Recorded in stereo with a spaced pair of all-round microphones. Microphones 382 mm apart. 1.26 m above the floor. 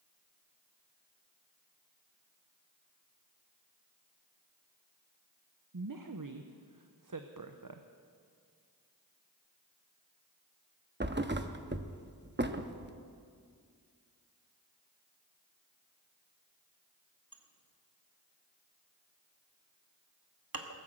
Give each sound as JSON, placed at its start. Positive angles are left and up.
{"t": 5.7, "sound": "a woman speaking", "side_deg": -55, "distance_m": 0.7}
{"t": 11.0, "sound": "a thud", "side_deg": -30, "distance_m": 0.8}
{"t": 17.3, "sound": "dishes clattering", "side_deg": -65, "distance_m": 1.2}